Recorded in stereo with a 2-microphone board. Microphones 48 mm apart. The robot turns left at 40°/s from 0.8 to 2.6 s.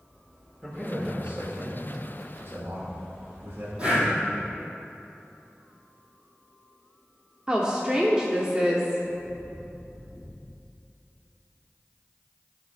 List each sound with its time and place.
0.6 s a man speaking: 15° right, 1.6 m; by 3.7 s 85° right, 1.6 m
3.8 s breathing: 25° right (ahead or behind), 3.5 m
7.5 s a woman speaking: 15° right (ahead or behind), 1.0 m